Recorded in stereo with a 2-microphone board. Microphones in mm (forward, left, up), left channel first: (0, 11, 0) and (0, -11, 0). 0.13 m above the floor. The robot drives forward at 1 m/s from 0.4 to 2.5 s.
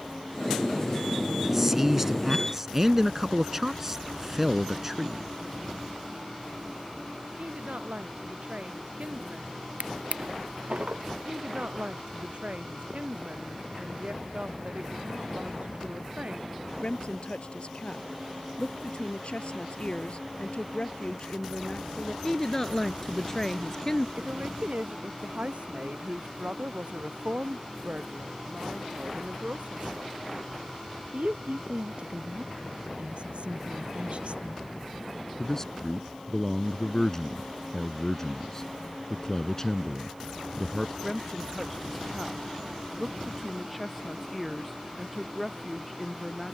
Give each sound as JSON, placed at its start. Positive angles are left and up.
{"t": 1.4, "sound": "a man speaking", "side_deg": -15}
{"t": 7.4, "sound": "a woman speaking", "side_deg": -60}
{"t": 9.8, "sound": "a drawer", "side_deg": -75}
{"t": 11.2, "sound": "a woman speaking", "side_deg": -65}
{"t": 16.8, "sound": "a woman speaking", "side_deg": 55}
{"t": 22.2, "sound": "a woman speaking", "side_deg": 25}
{"t": 24.2, "sound": "a woman speaking", "side_deg": -75}
{"t": 31.1, "sound": "a woman speaking", "side_deg": -60}
{"t": 35.4, "sound": "a man speaking", "side_deg": 25}
{"t": 41.0, "sound": "a woman speaking", "side_deg": 5}